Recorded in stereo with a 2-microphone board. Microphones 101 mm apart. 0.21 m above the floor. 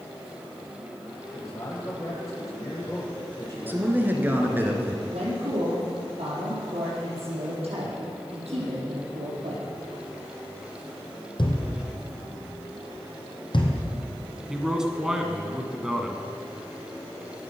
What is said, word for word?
So when they had gone a bit of it, then cool, bottle, cork, and seal it tight, and keep it in the cool plate. He rose quietly and looked about him.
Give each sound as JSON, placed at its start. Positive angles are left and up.
{"t": 1.3, "sound": "a man speaking", "side_deg": 30, "distance_m": 7.0}
{"t": 3.7, "sound": "a man speaking", "side_deg": -20, "distance_m": 2.5}
{"t": 5.1, "sound": "a woman speaking", "side_deg": -75, "distance_m": 7.5}
{"t": 11.4, "sound": "a thud", "side_deg": 55, "distance_m": 2.5}
{"t": 14.5, "sound": "a man speaking", "side_deg": -5, "distance_m": 2.0}